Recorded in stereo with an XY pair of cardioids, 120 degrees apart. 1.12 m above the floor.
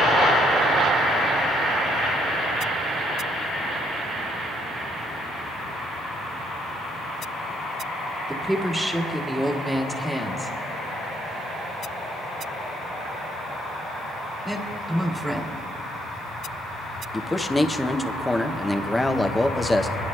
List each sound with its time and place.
8.3 s a woman speaking: 5° right, 1.8 m
14.4 s a man speaking: 10° right, 2 m
17.1 s a man speaking: 10° left, 0.9 m